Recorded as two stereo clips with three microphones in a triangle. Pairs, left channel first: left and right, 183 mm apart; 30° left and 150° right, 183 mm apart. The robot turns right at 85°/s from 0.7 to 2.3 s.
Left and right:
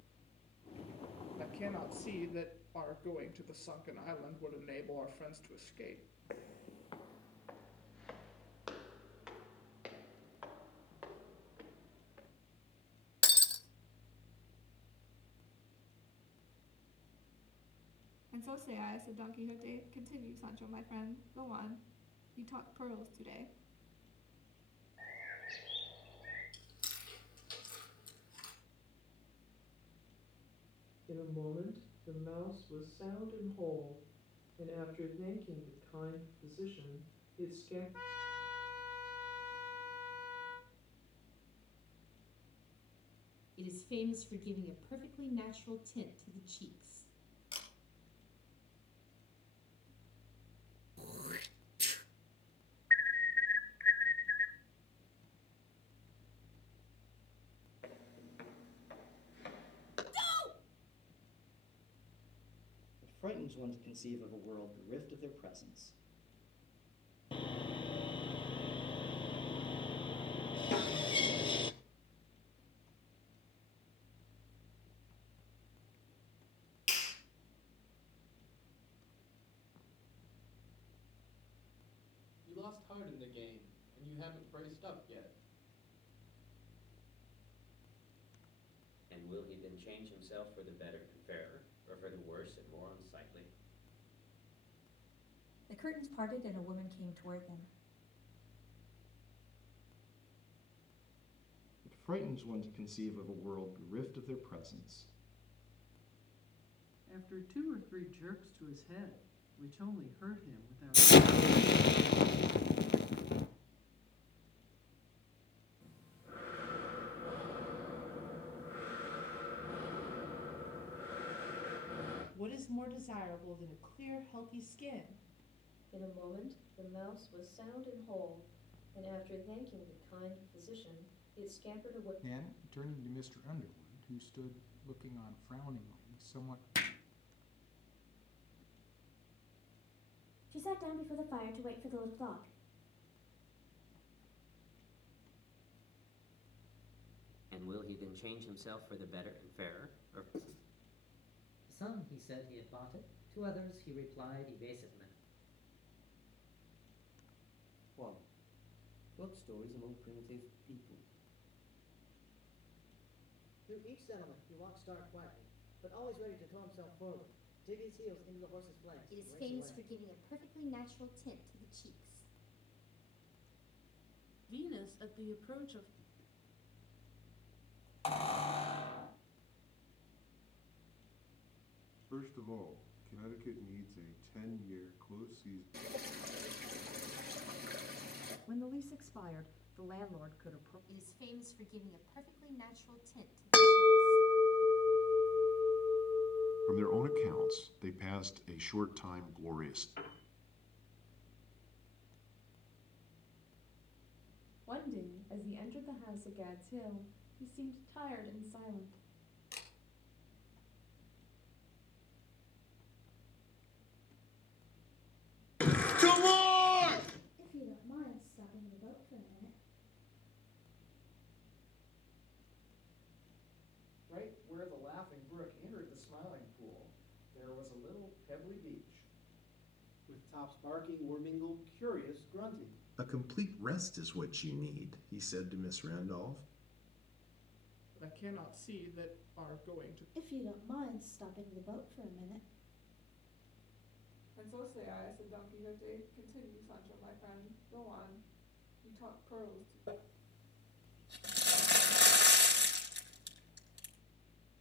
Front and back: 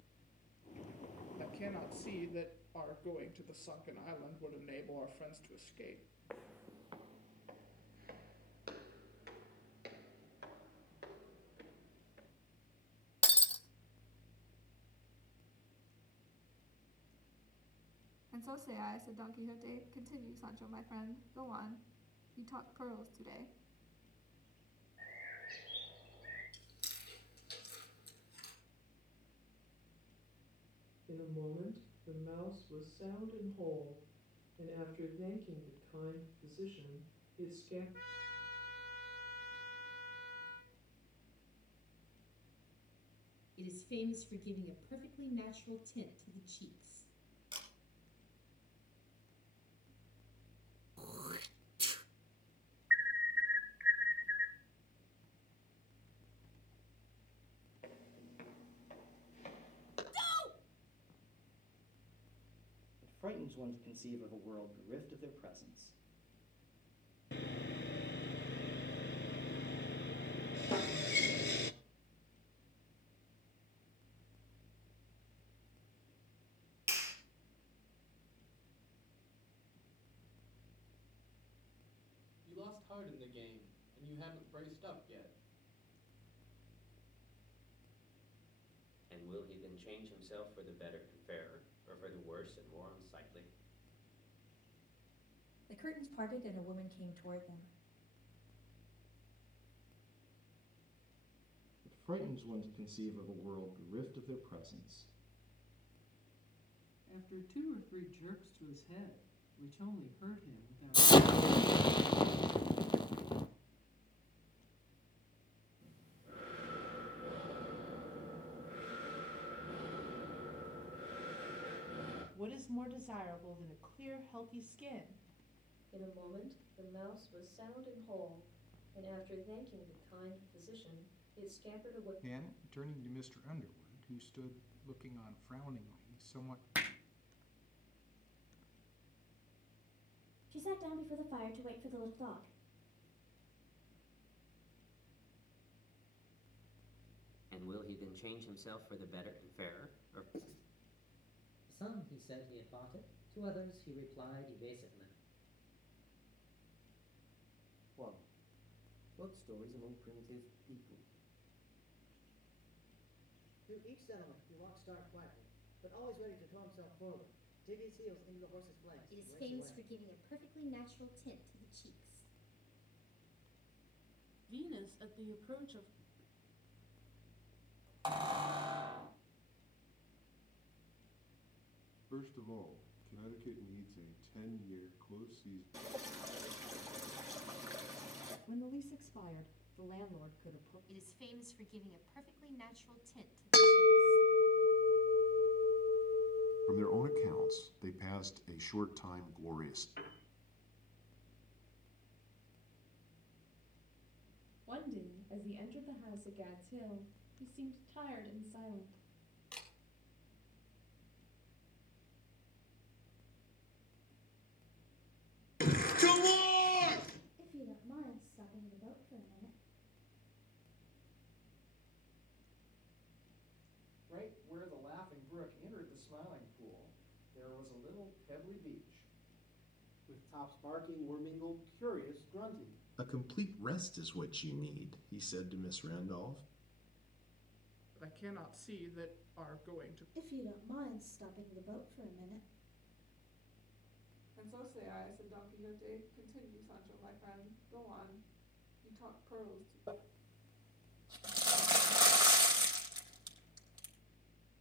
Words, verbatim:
I cannot see that our going to the sunken island would enable our friends to escape. And so say I, said Don Quixote. Continue, Sancho, my friend. Go on. You talk pearls today. In a moment, the mouse was sound and whole, and after thanking the kind physician, it scampered. It is famous for giving a perfectly natural tint to the cheeks. Frightens one to conceive of a world bereft of their presence. You lost heart in the game, and you haven't braced up yet. And will he then change himself for the better and fairer, or for the worse and more unsightly? The curtains parted and a woman came toward them. It frightens one to conceive of a world bereft of their presence. After two or three jerks to his head, which only hurt him without... What is more desirable than a clear, healthy skin? In a moment, the mouse was sound and whole, and after thanking the kind physician, it scampered away. Then, turning to Mister Underwood, who stood looking on frowningly, somewhat... She sat down before the fire to wait for the little dog. And will he then change himself for the better and fairer, or... To some he said he had bought it, to others he replied evasively. One. Folk stories among primitive people. Through each settlement he walks stark quietly, but always ready to throw himself forward, dig his heels into the horse's flanks. It is famous for giving a perfectly natural tint to the cheeks. Venus, at the approach of... First of all, Connecticut needs a ten-year close season. When the lease expired, the landlord could approach. It is famous for giving a perfectly natural tint to the cheeks. From their own accounts, they passed a short time glorious. One day, as he entered the house at Gad's Hill, he seemed tired and silent. Come on! If you don't mind stopping the boat for a minute. Right where the Laughing Brook entered the Smiling Pool, there was a little pebbly beach, with tops barking or mingled curious grunting. A complete rest is what you need, he said to Miss Randolph. But I cannot see that our going to... If you don't mind stopping the boat for a minute. And so say I, said Don Quixote. Continue, Sancho, my friend. Go on. You talk pearls to...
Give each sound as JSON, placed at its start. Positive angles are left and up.
{"t": 1.3, "sound": "a woman speaking", "azimuth_deg": -15, "distance_m": 3.0}
{"t": 6.3, "sound": "footsteps", "azimuth_deg": 110, "distance_m": 0.6}
{"t": 13.2, "sound": "breaking glass", "azimuth_deg": 85, "distance_m": 1.0}
{"t": 18.3, "sound": "a woman speaking", "azimuth_deg": -95, "distance_m": 1.8}
{"t": 25.0, "sound": "a bird", "azimuth_deg": 175, "distance_m": 8.0}
{"t": 26.5, "sound": "chewing", "azimuth_deg": 55, "distance_m": 3.0}
{"t": 31.1, "sound": "a woman speaking", "azimuth_deg": 170, "distance_m": 6.0}
{"t": 37.9, "sound": "a trumpet", "azimuth_deg": -175, "distance_m": 5.0}
{"t": 43.6, "sound": "a woman speaking", "azimuth_deg": 30, "distance_m": 4.0}
{"t": 47.5, "sound": "a camera shutter", "azimuth_deg": 150, "distance_m": 3.5}
{"t": 51.0, "sound": "throat clearing", "azimuth_deg": -90, "distance_m": 0.6}
{"t": 52.9, "sound": "an alarm", "azimuth_deg": 145, "distance_m": 1.5}
{"t": 57.8, "sound": "footsteps", "azimuth_deg": 70, "distance_m": 4.5}
{"t": 60.1, "sound": "a shout", "azimuth_deg": 65, "distance_m": 1.3}
{"t": 63.0, "sound": "a man speaking", "azimuth_deg": 130, "distance_m": 4.0}
{"t": 67.3, "sound": "sawing", "azimuth_deg": 30, "distance_m": 0.6}
{"t": 70.7, "sound": "a snare drum", "azimuth_deg": 95, "distance_m": 3.5}
{"t": 76.9, "sound": "a clap", "azimuth_deg": 135, "distance_m": 3.5}
{"t": 82.5, "sound": "a man speaking", "azimuth_deg": 150, "distance_m": 6.5}
{"t": 89.1, "sound": "a man speaking", "azimuth_deg": 115, "distance_m": 7.0}
{"t": 95.7, "sound": "a woman speaking", "azimuth_deg": 65, "distance_m": 6.0}
{"t": 101.8, "sound": "a man speaking", "azimuth_deg": 175, "distance_m": 1.7}
{"t": 107.1, "sound": "a woman speaking", "azimuth_deg": -10, "distance_m": 2.5}
{"t": 110.9, "sound": "an explosion", "azimuth_deg": 95, "distance_m": 0.9}
{"t": 115.8, "sound": "breathing", "azimuth_deg": 165, "distance_m": 7.5}
{"t": 122.3, "sound": "a woman speaking", "azimuth_deg": 130, "distance_m": 3.5}
{"t": 125.9, "sound": "a woman speaking", "azimuth_deg": 150, "distance_m": 7.0}
{"t": 132.2, "sound": "a man speaking", "azimuth_deg": 115, "distance_m": 1.1}
{"t": 136.8, "sound": "hammering", "azimuth_deg": 130, "distance_m": 2.5}
{"t": 140.5, "sound": "a woman speaking", "azimuth_deg": 165, "distance_m": 5.5}
{"t": 147.5, "sound": "a man speaking", "azimuth_deg": -30, "distance_m": 1.7}
{"t": 150.3, "sound": "writing", "azimuth_deg": 65, "distance_m": 6.0}
{"t": 151.7, "sound": "a man speaking", "azimuth_deg": 90, "distance_m": 2.5}
{"t": 158.0, "sound": "a man speaking", "azimuth_deg": 145, "distance_m": 3.5}
{"t": 163.7, "sound": "a man speaking", "azimuth_deg": 65, "distance_m": 6.5}
{"t": 169.1, "sound": "a woman speaking", "azimuth_deg": 55, "distance_m": 5.5}
{"t": 174.5, "sound": "a woman speaking", "azimuth_deg": 150, "distance_m": 2.0}
{"t": 176.0, "sound": "a squeak", "azimuth_deg": 145, "distance_m": 4.5}
{"t": 182.1, "sound": "a man speaking", "azimuth_deg": 25, "distance_m": 1.8}
{"t": 185.7, "sound": "dripping", "azimuth_deg": -80, "distance_m": 3.0}
{"t": 188.5, "sound": "a woman speaking", "azimuth_deg": 10, "distance_m": 1.4}
{"t": 190.9, "sound": "a woman speaking", "azimuth_deg": 115, "distance_m": 1.6}
{"t": 193.5, "sound": "a bell", "azimuth_deg": 10, "distance_m": 2.0}
{"t": 196.7, "sound": "a man speaking", "azimuth_deg": -15, "distance_m": 1.1}
{"t": 200.0, "sound": "a piano", "azimuth_deg": 60, "distance_m": 7.0}
{"t": 204.7, "sound": "a woman speaking", "azimuth_deg": 165, "distance_m": 5.5}
{"t": 209.5, "sound": "a camera shutter", "azimuth_deg": 115, "distance_m": 2.5}
{"t": 215.6, "sound": "a shout", "azimuth_deg": 10, "distance_m": 2.5}
{"t": 217.4, "sound": "a woman speaking", "azimuth_deg": 125, "distance_m": 4.0}
{"t": 224.1, "sound": "a man speaking", "azimuth_deg": 145, "distance_m": 10.0}
{"t": 230.1, "sound": "a man speaking", "azimuth_deg": 100, "distance_m": 5.0}
{"t": 233.0, "sound": "a man speaking", "azimuth_deg": -25, "distance_m": 1.5}
{"t": 237.9, "sound": "a woman speaking", "azimuth_deg": 120, "distance_m": 2.5}
{"t": 240.2, "sound": "a woman speaking", "azimuth_deg": -175, "distance_m": 5.5}
{"t": 244.4, "sound": "a woman speaking", "azimuth_deg": 145, "distance_m": 7.0}
{"t": 249.9, "sound": "crumpling", "azimuth_deg": -85, "distance_m": 3.5}